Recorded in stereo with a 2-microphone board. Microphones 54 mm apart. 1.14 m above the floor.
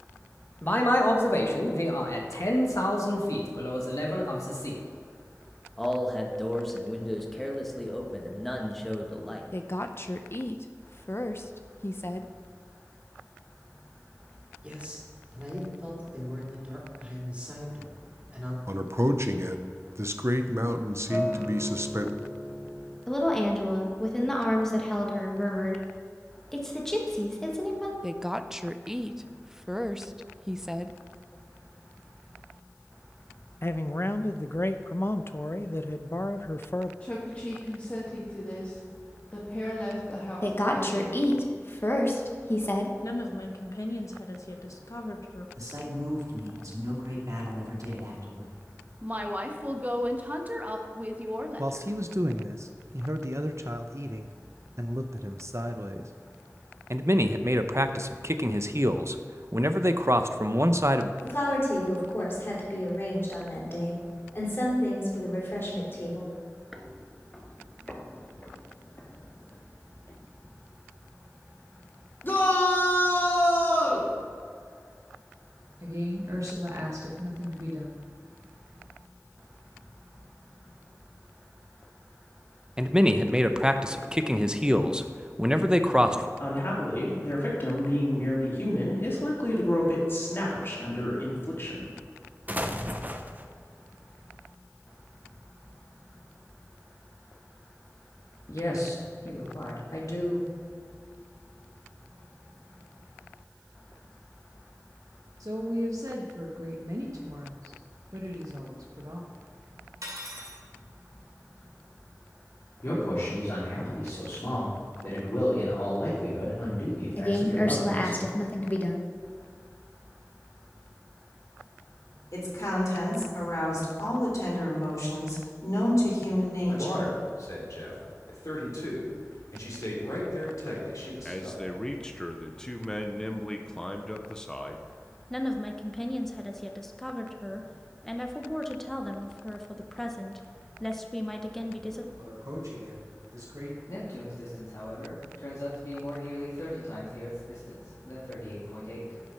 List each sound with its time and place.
0.6 s a man speaking: 35° left (ahead or behind), 1.5 m; by 4.8 s 75° left (ahead or behind), 2.5 m
5.8 s a man speaking: 5° left (ahead or behind), 1.5 m
9.5 s a woman speaking: 45° left (ahead or behind), 0.6 m
14.6 s a man speaking: 25° right (ahead or behind), 2.5 m
18.7 s a man speaking: 50° right (ahead or behind), 0.7 m
21.1 s a guitar: 35° left (ahead or behind), 2.5 m
23.1 s a woman speaking: 10° left (ahead or behind), 1.5 m
28.0 s a woman speaking: 10° right (ahead or behind), 0.5 m
33.6 s a man speaking: 45° left (ahead or behind), 0.6 m
37.0 s a woman speaking: 35° left (ahead or behind), 1.8 m
40.4 s a woman speaking: 45° left (ahead or behind), 1.4 m
43.0 s a woman speaking: 70° left (ahead or behind), 1.3 m
45.5 s a man speaking: 80° right, 3 m
49.0 s a woman speaking: 30° right (ahead or behind), 1.2 m
51.6 s a man speaking: 55° right (ahead or behind), 0.5 m
56.9 s a man speaking: 55° right (ahead or behind), 0.6 m
61.2 s a woman speaking: 45° left (ahead or behind), 3.5 m
66.7 s footsteps: 5° right (ahead or behind), 1.1 m; by 70.5 s 55° left (ahead or behind), 3 m
72.2 s a shout: 40° left (ahead or behind), 3.5 m
75.8 s a woman speaking: 70° right (ahead or behind), 1.4 m
82.8 s a man speaking: 15° right (ahead or behind), 0.7 m
86.4 s a woman speaking: 45° left (ahead or behind), 3 m
92.5 s an explosion: 30° right (ahead or behind), 0.6 m
98.5 s a woman speaking: 75° left (ahead or behind), 2.5 m
105.4 s a woman speaking: 85° right, 1.1 m
110.0 s cutlery clinking: 80° right, 2 m
112.8 s a man speaking: 55° left (ahead or behind), 3.5 m
117.2 s a woman speaking: 30° left (ahead or behind), 1.6 m
122.3 s a woman speaking: 70° left (ahead or behind), 3.5 m
126.7 s a man speaking: 75° left (ahead or behind), 3.5 m
131.2 s a man speaking: 10° left (ahead or behind), 0.7 m
135.3 s a woman speaking: 5° left (ahead or behind), 0.8 m
142.2 s a man speaking: 85° right, 4 m
143.9 s a man speaking: 65° left (ahead or behind), 2.5 m